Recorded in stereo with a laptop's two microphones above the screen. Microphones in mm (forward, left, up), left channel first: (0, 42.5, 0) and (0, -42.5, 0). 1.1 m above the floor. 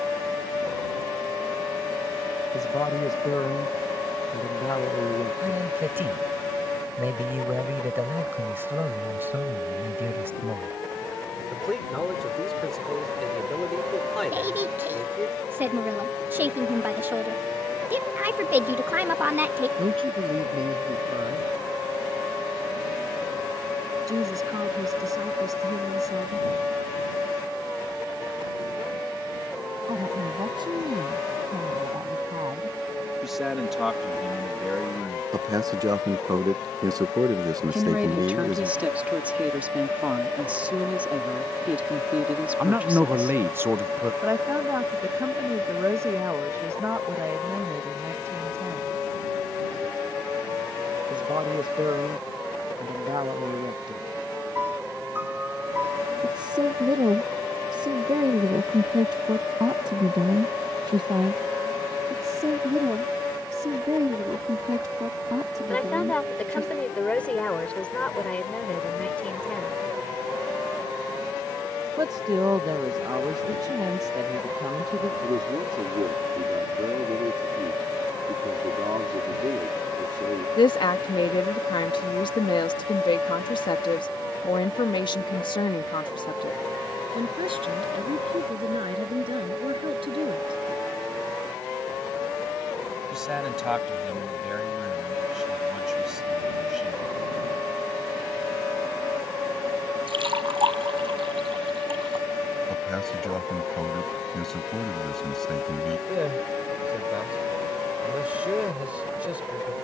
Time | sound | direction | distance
2.5 | a man speaking | 45° left (ahead or behind) | ?
5.4 | a man speaking | 25° right (ahead or behind) | ?
11.4 | a man speaking | 5° left (ahead or behind) | ?
14.3 | a woman speaking | 25° right (ahead or behind) | ?
19.8 | a man speaking | 85° right | ?
24.1 | a woman speaking | 45° right (ahead or behind) | ?
29.9 | a woman speaking | 65° right (ahead or behind) | ?
33.2 | a man speaking | 5° right (ahead or behind) | ?
35.3 | a man speaking | 45° right (ahead or behind) | ?
37.7 | a woman speaking | 15° right (ahead or behind) | ?
42.6 | a man speaking | 25° right (ahead or behind) | ?
44.2 | a woman speaking | 30° right (ahead or behind) | ?
51.1 | a man speaking | 65° right (ahead or behind) | ?
54.5 | a piano | 30° right (ahead or behind) | ?
56.2 | a woman speaking | 55° right (ahead or behind) | ?
62.1 | a woman speaking | 45° right (ahead or behind) | ?
65.7 | a woman speaking | 15° left (ahead or behind) | ?
72.0 | a woman speaking | 45° right (ahead or behind) | ?
75.2 | a man speaking | 75° right (ahead or behind) | ?
80.6 | a woman speaking | 65° left (ahead or behind) | ?
87.1 | a woman speaking | 90° right | ?
93.1 | a man speaking | 5° right (ahead or behind) | ?
100.1 | a splash | 80° right | ?
102.7 | a man speaking | 5° left (ahead or behind) | ?
106.1 | a man speaking | 15° right (ahead or behind) | ?